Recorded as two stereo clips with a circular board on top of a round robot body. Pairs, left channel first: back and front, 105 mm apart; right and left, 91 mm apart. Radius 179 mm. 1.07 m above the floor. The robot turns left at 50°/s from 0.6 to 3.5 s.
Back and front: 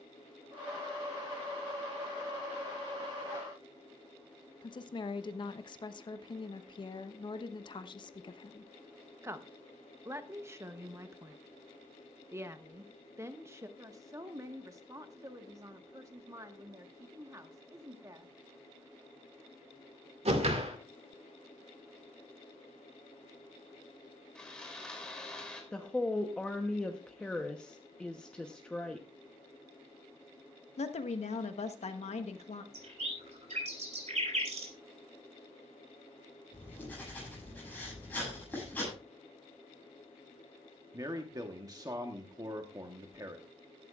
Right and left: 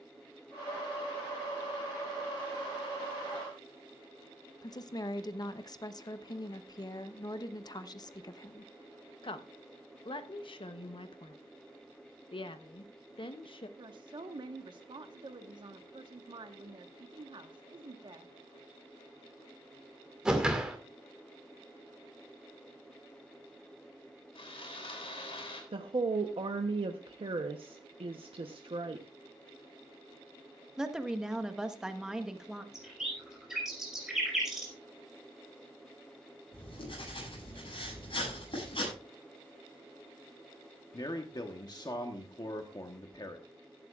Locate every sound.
4.6 s a woman speaking: 135° right, 0.9 m
9.2 s a woman speaking: 65° right, 1.0 m
13.8 s a woman speaking: 60° left, 1.5 m
20.2 s a whoosh: 10° left, 2 m
24.4 s sawing: 95° right, 3.5 m
25.7 s a woman speaking: 100° left, 1.1 m
30.8 s a woman speaking: 175° left, 1.3 m
32.7 s a bird: 5° left, 4.5 m
36.5 s writing: 105° right, 8 m
40.9 s a man speaking: 50° right, 1.3 m